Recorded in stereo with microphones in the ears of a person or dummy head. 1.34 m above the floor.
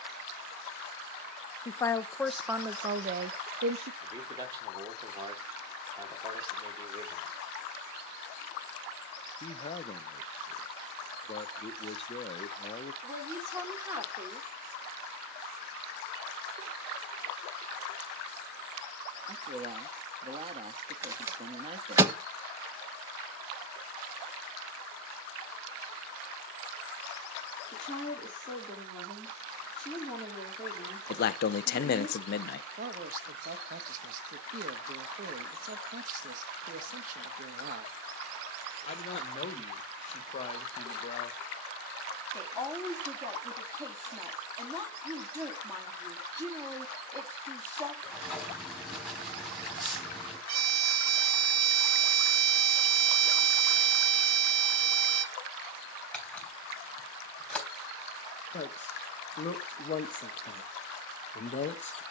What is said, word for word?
He filed correspondence all day. Didn't you? The reproduction of a work of art by the artist it may be original. He had on this book, but it was there all of... Will you tell me how, please? After a while, the lad asked if they could swing the knife with him. The child is so good and loving. She is one of your thirty. It lacked only ten minutes of midnight. Far worse than self-consciousness to the fear of being afraid is self-consciousness to the assumption of being loved. I do not know you, she cried from the brow. They always begin with a case knife, and not through dirt, mind you. Generally, it's through shock. Folks, look once at her, and then it's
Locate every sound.
1.6 s a woman speaking: 20° left (ahead or behind), 1.1 m; by 3.9 s 75° right (ahead or behind), 1.1 m
4.0 s a man speaking: 20° right (ahead or behind), 3 m
9.4 s a man speaking: 30° left (ahead or behind), 1.1 m
13.0 s a woman speaking: 15° right (ahead or behind), 3.5 m
19.3 s a man speaking: 25° right (ahead or behind), 1.7 m
21.0 s a rattle: 10° right (ahead or behind), 1.3 m
27.7 s a woman speaking: centre (ahead or behind), 4 m
31.1 s a man speaking: 60° left (ahead or behind), 0.9 m
32.8 s a man speaking: 50° right (ahead or behind), 1.4 m
38.8 s a man speaking: 45° left (ahead or behind), 1.7 m
42.3 s a woman speaking: 20° right (ahead or behind), 6 m
48.0 s writing: centre (ahead or behind), 5 m
50.5 s a violin: 85° right, 1.8 m
56.1 s a camera shutter: 5° left (ahead or behind), 3.5 m
58.5 s a man speaking: 30° left (ahead or behind), 1.3 m